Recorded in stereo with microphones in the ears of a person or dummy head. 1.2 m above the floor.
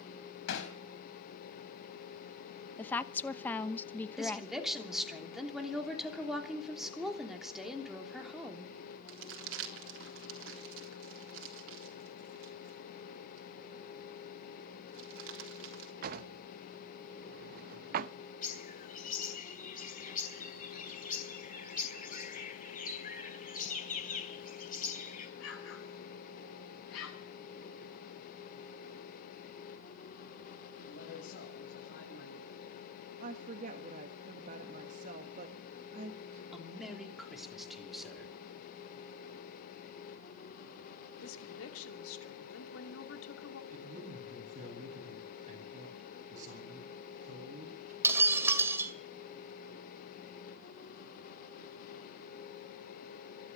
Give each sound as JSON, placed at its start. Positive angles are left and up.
{"t": 0.5, "sound": "hammering", "side_deg": 75, "distance_m": 3.5}
{"t": 2.8, "sound": "a woman speaking", "side_deg": 10, "distance_m": 0.9}
{"t": 4.2, "sound": "a woman speaking", "side_deg": 0, "distance_m": 3.0}
{"t": 9.1, "sound": "crumpling", "side_deg": -75, "distance_m": 3.5}
{"t": 16.0, "sound": "a drawer", "side_deg": -50, "distance_m": 0.6}
{"t": 18.4, "sound": "a bird", "side_deg": 50, "distance_m": 3.0}
{"t": 25.4, "sound": "an explosion", "side_deg": 75, "distance_m": 8.0}
{"t": 30.9, "sound": "a man speaking", "side_deg": 65, "distance_m": 7.5}
{"t": 33.2, "sound": "a woman speaking", "side_deg": -45, "distance_m": 1.7}
{"t": 36.5, "sound": "a man speaking", "side_deg": -5, "distance_m": 3.5}
{"t": 41.2, "sound": "a woman speaking", "side_deg": 85, "distance_m": 2.5}
{"t": 43.7, "sound": "a man speaking", "side_deg": -45, "distance_m": 9.5}
{"t": 48.0, "sound": "breaking glass", "side_deg": -15, "distance_m": 2.0}